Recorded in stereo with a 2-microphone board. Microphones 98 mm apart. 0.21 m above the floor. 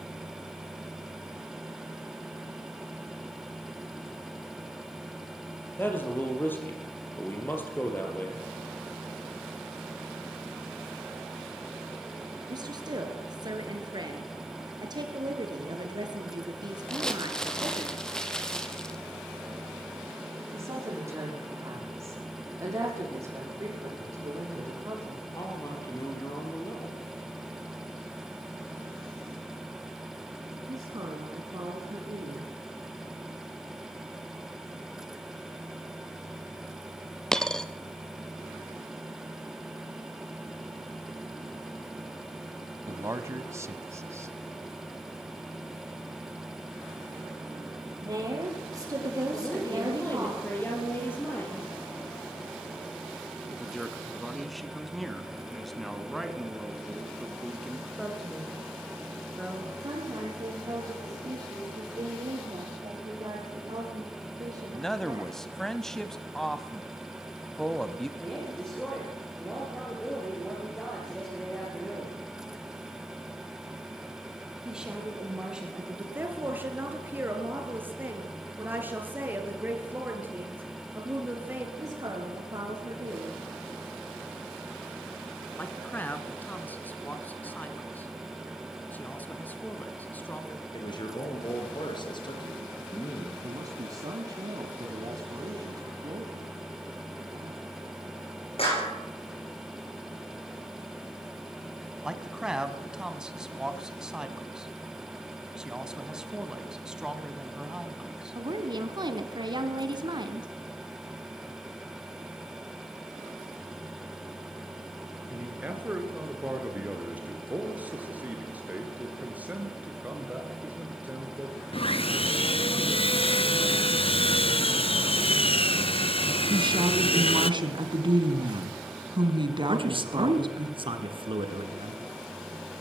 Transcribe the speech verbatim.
That is a little risky, but we must go that way. Mister Still, sir and friend, I take the liberty of addressing you with these few lines of business. Consulted attorney for Alice, and after this went frequently to the window to contact all my people around the world. Miss Harmon followed her lead. The larger synthesis. There stood the grocer there for a young lady's mind. With a jerk of her body, she comes nearer, and is now right in the world of the beacon. Spoke to me. Well, sometimes they told that the species was being influenced as regards the welcome completion. In other words, friendships often full of beauty. The end of the story. In all probability, what we got yesterday afternoon. He shouted in Martian, I think it therefore should not appear a marvelous thing what I shall say of the great Florentines, of whom the faith is Carmen follows her dearly. Like the crowd, Thomasus walks in silence. She also has four legs and strong. It was your own old horse that took you. Hmm, there must be some channel for the aspiration. Like the crab, Thomasus walks sideways. She also has four legs, stronger than her hind legs. A worthy employment for a young lady's mind. The effort on the part of the others to force the seceding state to consent to come back to the temple. He shouted in Martian at the demon man, whom he doubtless thought was inside of fluid arena.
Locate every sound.
5.8 s a man speaking: 20° left (ahead or behind), 4.5 m
12.5 s a woman speaking: 45° right (ahead or behind), 4 m
16.9 s crumpling: 5° left (ahead or behind), 2 m
20.5 s a woman speaking: 30° right (ahead or behind), 8.5 m
25.3 s a man speaking: 30° left (ahead or behind), 5 m
30.7 s a woman speaking: 40° right (ahead or behind), 3 m
37.3 s a dropped coin: 5° left (ahead or behind), 1.1 m
42.9 s a man speaking: 30° right (ahead or behind), 1.3 m
48.0 s a woman speaking: 35° right (ahead or behind), 6.5 m
49.3 s a woman speaking: 20° left (ahead or behind), 5.5 m
53.5 s a man speaking: centre (ahead or behind), 2 m
58.0 s a woman speaking: centre (ahead or behind), 3 m
59.8 s a woman speaking: 40° right (ahead or behind), 8 m
64.7 s a man speaking: 5° left (ahead or behind), 1.0 m
68.2 s a woman speaking: 10° left (ahead or behind), 6 m
74.7 s a woman speaking: 10° right (ahead or behind), 5.5 m
76.2 s a woman speaking: 20° right (ahead or behind), 3.5 m
81.8 s a woman speaking: 35° right (ahead or behind), 7.5 m
85.6 s a man speaking: 20° left (ahead or behind), 2 m
90.7 s a man speaking: 50° left (ahead or behind), 4 m
93.4 s a man speaking: 40° right (ahead or behind), 2.0 m
98.6 s a clap: 75° left (ahead or behind), 9.5 m
102.0 s a man speaking: 5° right (ahead or behind), 2 m
108.3 s a woman speaking: 50° right (ahead or behind), 2 m
115.3 s a man speaking: 15° right (ahead or behind), 3.5 m
121.7 s sawing: 70° left (ahead or behind), 0.8 m
126.5 s a woman speaking: 50° right (ahead or behind), 2.5 m
129.7 s a man speaking: 60° right (ahead or behind), 2 m